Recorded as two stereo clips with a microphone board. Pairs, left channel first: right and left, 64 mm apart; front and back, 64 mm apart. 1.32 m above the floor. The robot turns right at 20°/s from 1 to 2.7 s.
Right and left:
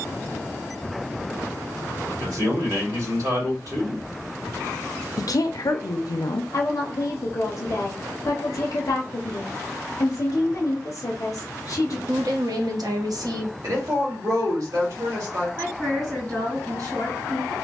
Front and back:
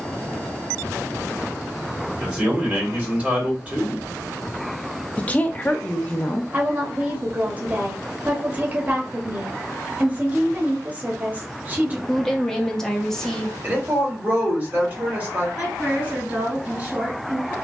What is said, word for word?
It's the only name he's entitled to. He can't hurt you, you know. I will not leave the girl today, but will take her back with me. And sinking beneath the surface, she to food and raiment I receive. And if on rose thou turnest thy... My prayers are dull and short, and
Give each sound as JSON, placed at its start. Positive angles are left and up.
{"t": 2.2, "sound": "a man speaking", "azimuth_deg": 100, "distance_m": 1.8}
{"t": 5.2, "sound": "a woman speaking", "azimuth_deg": -65, "distance_m": 0.5}
{"t": 6.5, "sound": "a woman speaking", "azimuth_deg": -115, "distance_m": 0.7}
{"t": 12.1, "sound": "a woman speaking", "azimuth_deg": 80, "distance_m": 0.7}
{"t": 13.6, "sound": "a woman speaking", "azimuth_deg": 115, "distance_m": 1.8}
{"t": 15.6, "sound": "a woman speaking", "azimuth_deg": 110, "distance_m": 2.0}